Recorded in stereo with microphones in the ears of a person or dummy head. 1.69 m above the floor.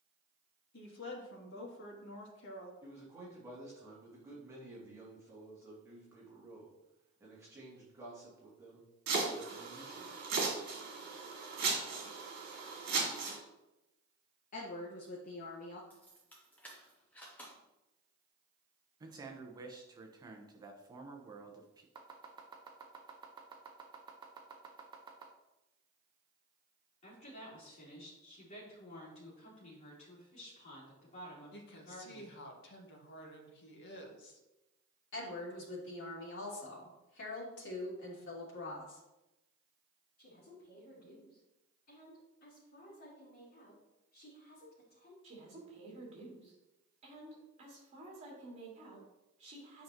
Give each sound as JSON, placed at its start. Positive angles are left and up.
{"t": 0.7, "sound": "a woman speaking", "side_deg": 70, "distance_m": 2.5}
{"t": 2.8, "sound": "a man speaking", "side_deg": -15, "distance_m": 2.5}
{"t": 9.1, "sound": "chopping", "side_deg": -55, "distance_m": 1.9}
{"t": 14.5, "sound": "a woman speaking", "side_deg": 55, "distance_m": 0.9}
{"t": 15.9, "sound": "keys jangling", "side_deg": 10, "distance_m": 0.8}
{"t": 19.0, "sound": "a man speaking", "side_deg": -20, "distance_m": 1.0}
{"t": 21.9, "sound": "chopping", "side_deg": -20, "distance_m": 0.7}
{"t": 27.0, "sound": "a woman speaking", "side_deg": 50, "distance_m": 3.5}
{"t": 31.5, "sound": "a woman speaking", "side_deg": 65, "distance_m": 1.5}
{"t": 35.1, "sound": "a woman speaking", "side_deg": 75, "distance_m": 2.5}
{"t": 40.2, "sound": "a woman speaking", "side_deg": 60, "distance_m": 3.0}
{"t": 45.2, "sound": "a woman speaking", "side_deg": -35, "distance_m": 2.5}